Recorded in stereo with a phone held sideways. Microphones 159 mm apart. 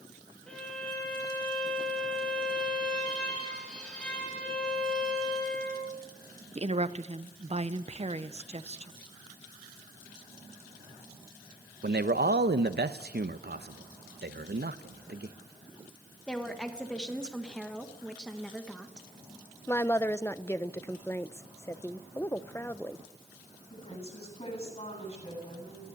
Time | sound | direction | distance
0.5 | a violin | 5° left (ahead or behind) | 6 m
6.5 | a woman speaking | 40° right (ahead or behind) | 0.7 m
11.8 | a man speaking | 80° right | 0.9 m
16.3 | a woman speaking | 5° left (ahead or behind) | 1.5 m
19.7 | a woman speaking | 15° left (ahead or behind) | 0.7 m
23.7 | a woman speaking | 40° left (ahead or behind) | 8.5 m